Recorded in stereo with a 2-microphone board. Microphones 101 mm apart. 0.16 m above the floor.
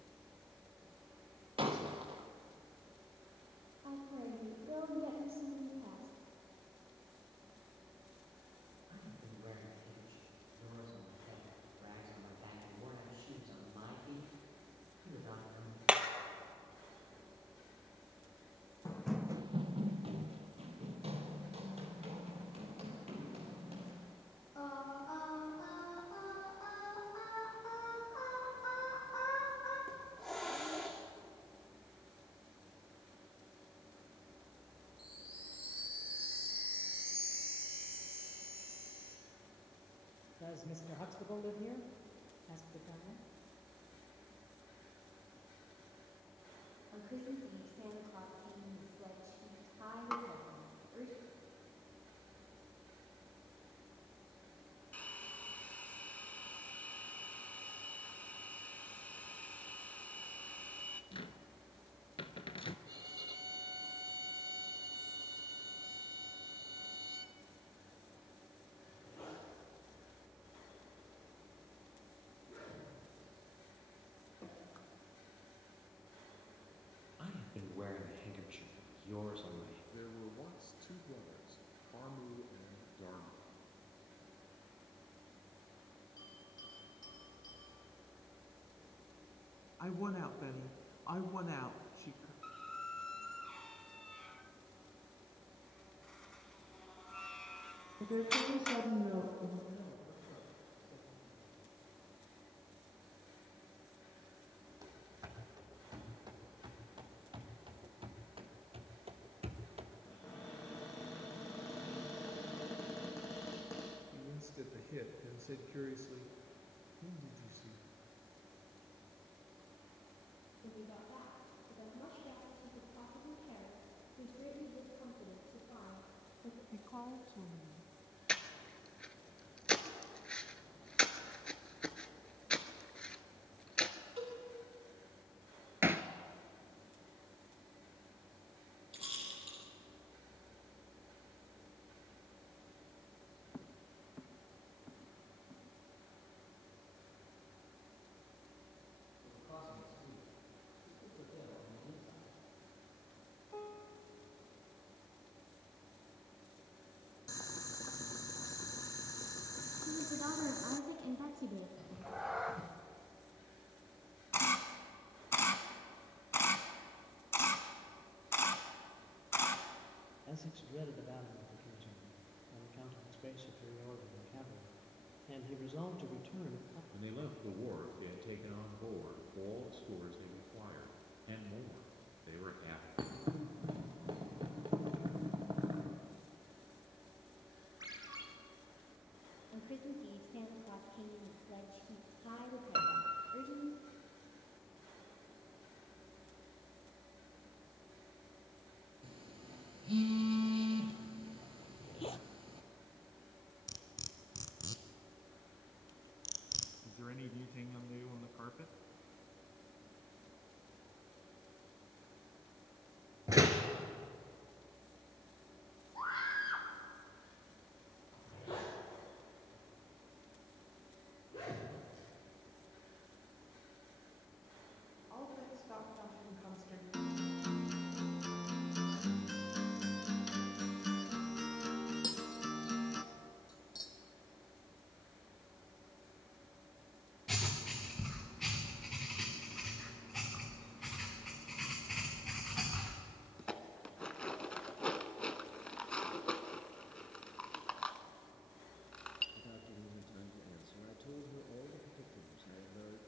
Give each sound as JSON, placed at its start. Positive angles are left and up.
{"t": 1.6, "sound": "breaking glass", "side_deg": -60, "distance_m": 2.5}
{"t": 3.8, "sound": "a woman speaking", "side_deg": -70, "distance_m": 6.0}
{"t": 8.9, "sound": "a man speaking", "side_deg": -65, "distance_m": 10.0}
{"t": 15.9, "sound": "hammering", "side_deg": -10, "distance_m": 1.4}
{"t": 18.9, "sound": "running footsteps", "side_deg": 35, "distance_m": 0.6}
{"t": 24.6, "sound": "singing", "side_deg": 35, "distance_m": 7.0}
{"t": 29.9, "sound": "a hiss", "side_deg": 5, "distance_m": 4.5}
{"t": 35.0, "sound": "a chime", "side_deg": -70, "distance_m": 4.5}
{"t": 40.4, "sound": "a woman speaking", "side_deg": 30, "distance_m": 3.0}
{"t": 46.9, "sound": "a woman speaking", "side_deg": -30, "distance_m": 7.5}
{"t": 50.1, "sound": "a snare drum", "side_deg": 5, "distance_m": 1.8}
{"t": 54.9, "sound": "a hair dryer", "side_deg": 15, "distance_m": 0.8}
{"t": 61.1, "sound": "a cupboard door", "side_deg": 65, "distance_m": 0.8}
{"t": 62.9, "sound": "a violin", "side_deg": -40, "distance_m": 0.9}
{"t": 68.8, "sound": "a zipper", "side_deg": 30, "distance_m": 9.5}
{"t": 74.4, "sound": "dripping", "side_deg": 20, "distance_m": 2.0}
{"t": 77.2, "sound": "a man speaking", "side_deg": -10, "distance_m": 4.0}
{"t": 79.9, "sound": "a man speaking", "side_deg": 50, "distance_m": 2.0}
{"t": 86.2, "sound": "a bell", "side_deg": 40, "distance_m": 6.5}
{"t": 89.8, "sound": "a woman speaking", "side_deg": 30, "distance_m": 1.4}
{"t": 92.4, "sound": "a squeak", "side_deg": 5, "distance_m": 0.6}
{"t": 98.0, "sound": "a woman speaking", "side_deg": -50, "distance_m": 3.0}
{"t": 99.7, "sound": "a woman speaking", "side_deg": 55, "distance_m": 5.5}
{"t": 104.8, "sound": "running footsteps", "side_deg": -35, "distance_m": 3.5}
{"t": 110.0, "sound": "a cupboard door", "side_deg": 30, "distance_m": 5.5}
{"t": 114.1, "sound": "a man speaking", "side_deg": -25, "distance_m": 3.0}
{"t": 120.6, "sound": "a woman speaking", "side_deg": 65, "distance_m": 3.5}
{"t": 126.7, "sound": "a woman speaking", "side_deg": 15, "distance_m": 1.3}
{"t": 128.3, "sound": "breathing", "side_deg": 10, "distance_m": 0.9}
{"t": 134.2, "sound": "a cowbell", "side_deg": -75, "distance_m": 8.0}
{"t": 135.8, "sound": "hammering", "side_deg": -25, "distance_m": 0.9}
{"t": 138.9, "sound": "a rattle", "side_deg": -75, "distance_m": 4.5}
{"t": 143.5, "sound": "footsteps", "side_deg": 20, "distance_m": 0.8}
{"t": 149.2, "sound": "a man speaking", "side_deg": 65, "distance_m": 7.0}
{"t": 153.5, "sound": "a piano", "side_deg": 25, "distance_m": 2.0}
{"t": 157.3, "sound": "boiling", "side_deg": 35, "distance_m": 0.5}
{"t": 159.8, "sound": "a woman speaking", "side_deg": -40, "distance_m": 1.5}
{"t": 161.8, "sound": "a cat meowing", "side_deg": -5, "distance_m": 1.6}
{"t": 164.3, "sound": "a camera shutter", "side_deg": 25, "distance_m": 1.3}
{"t": 170.3, "sound": "a man speaking", "side_deg": 5, "distance_m": 3.5}
{"t": 176.9, "sound": "a man speaking", "side_deg": -55, "distance_m": 2.5}
{"t": 183.0, "sound": "a thud", "side_deg": -55, "distance_m": 2.5}
{"t": 187.8, "sound": "a ringtone", "side_deg": -40, "distance_m": 2.0}
{"t": 189.5, "sound": "a woman speaking", "side_deg": 70, "distance_m": 3.0}
{"t": 192.8, "sound": "a piano", "side_deg": -60, "distance_m": 1.8}
{"t": 199.0, "sound": "a phone buzzing", "side_deg": -65, "distance_m": 2.0}
{"t": 201.6, "sound": "a zipper", "side_deg": 80, "distance_m": 0.9}
{"t": 203.7, "sound": "cutlery clinking", "side_deg": 40, "distance_m": 0.8}
{"t": 206.8, "sound": "a man speaking", "side_deg": 20, "distance_m": 1.0}
{"t": 213.3, "sound": "a door slam", "side_deg": -35, "distance_m": 1.8}
{"t": 215.9, "sound": "a scream", "side_deg": 50, "distance_m": 3.0}
{"t": 218.1, "sound": "a zipper", "side_deg": 50, "distance_m": 7.0}
{"t": 225.1, "sound": "a woman speaking", "side_deg": 0, "distance_m": 9.0}
{"t": 226.9, "sound": "a guitar", "side_deg": 0, "distance_m": 1.3}
{"t": 232.0, "sound": "tapping", "side_deg": 40, "distance_m": 1.6}
{"t": 237.3, "sound": "writing", "side_deg": 5, "distance_m": 4.0}
{"t": 243.4, "sound": "dishes clattering", "side_deg": 10, "distance_m": 0.9}
{"t": 249.3, "sound": "a man speaking", "side_deg": 50, "distance_m": 1.9}